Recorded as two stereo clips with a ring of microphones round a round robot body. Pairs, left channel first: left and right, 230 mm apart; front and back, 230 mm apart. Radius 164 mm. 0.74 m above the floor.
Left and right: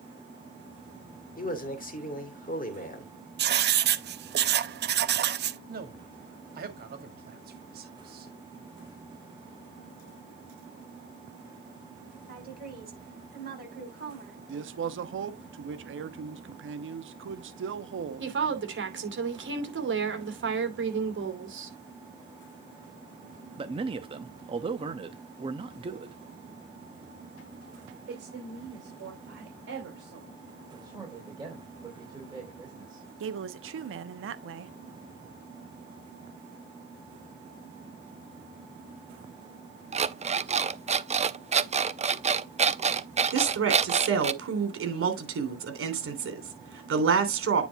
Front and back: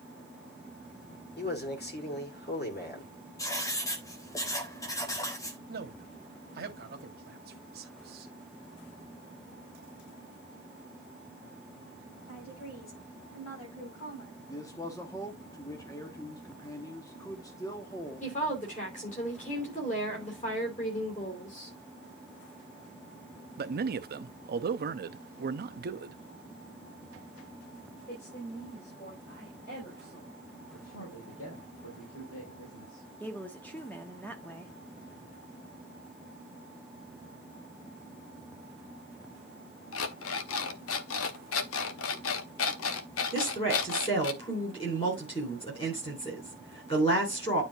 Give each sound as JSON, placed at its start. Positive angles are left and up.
{"t": 1.4, "sound": "a man speaking", "azimuth_deg": 40, "distance_m": 2.5}
{"t": 3.4, "sound": "writing", "azimuth_deg": -75, "distance_m": 0.8}
{"t": 5.7, "sound": "a man speaking", "azimuth_deg": -135, "distance_m": 1.5}
{"t": 12.3, "sound": "a woman speaking", "azimuth_deg": -45, "distance_m": 6.5}
{"t": 14.5, "sound": "a man speaking", "azimuth_deg": -75, "distance_m": 1.0}
{"t": 18.2, "sound": "a woman speaking", "azimuth_deg": -65, "distance_m": 3.0}
{"t": 23.6, "sound": "a man speaking", "azimuth_deg": -150, "distance_m": 0.7}
{"t": 28.1, "sound": "a woman speaking", "azimuth_deg": -60, "distance_m": 3.5}
{"t": 30.7, "sound": "a man speaking", "azimuth_deg": -20, "distance_m": 4.0}
{"t": 33.2, "sound": "a woman speaking", "azimuth_deg": -85, "distance_m": 1.0}
{"t": 39.9, "sound": "an alarm clock", "azimuth_deg": -30, "distance_m": 0.7}
{"t": 43.3, "sound": "a woman speaking", "azimuth_deg": -70, "distance_m": 3.0}